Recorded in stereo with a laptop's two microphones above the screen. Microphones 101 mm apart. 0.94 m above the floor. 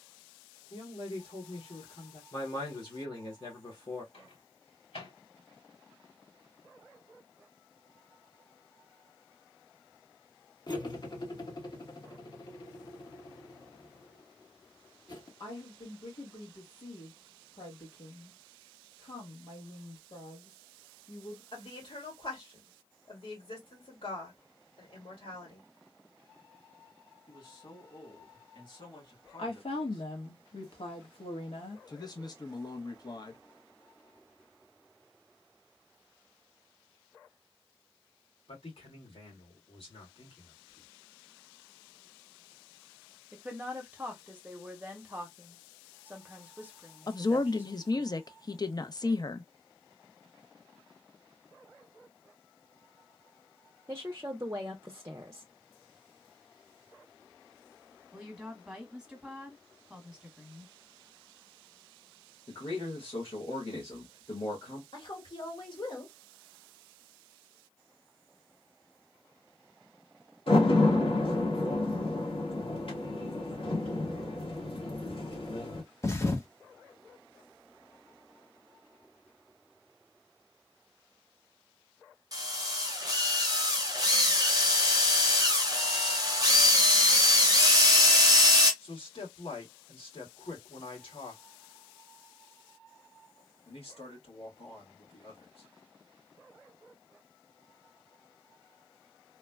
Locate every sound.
0.7 s a woman speaking: 75° left (ahead or behind), 1.8 m
2.3 s a man speaking: 50° left (ahead or behind), 1.0 m
4.1 s a microwave: 75° left (ahead or behind), 2.5 m
10.7 s cutlery clinking: 45° left (ahead or behind), 1.0 m
15.4 s a woman speaking: 65° left (ahead or behind), 1.7 m
21.5 s a woman speaking: 65° left (ahead or behind), 2 m
27.3 s a man speaking: 55° left (ahead or behind), 1.8 m
29.4 s a woman speaking: 65° left (ahead or behind), 1.1 m
31.9 s a man speaking: 45° left (ahead or behind), 0.8 m
38.5 s a man speaking: 70° left (ahead or behind), 1.5 m
43.3 s a woman speaking: 15° right (ahead or behind), 0.8 m
47.1 s a woman speaking: 40° left (ahead or behind), 0.5 m
53.9 s a woman speaking: 30° right (ahead or behind), 0.6 m
58.1 s a woman speaking: 5° right (ahead or behind), 1.5 m
62.5 s a man speaking: 65° left (ahead or behind), 1.3 m
64.9 s a woman speaking: 50° left (ahead or behind), 1.5 m
70.5 s a door slam: 65° left (ahead or behind), 1.3 m
76.0 s a thud: 30° left (ahead or behind), 0.9 m
82.3 s a drill: 40° right (ahead or behind), 0.7 m
88.8 s a man speaking: 70° left (ahead or behind), 1.6 m
93.7 s a man speaking: 75° left (ahead or behind), 1.6 m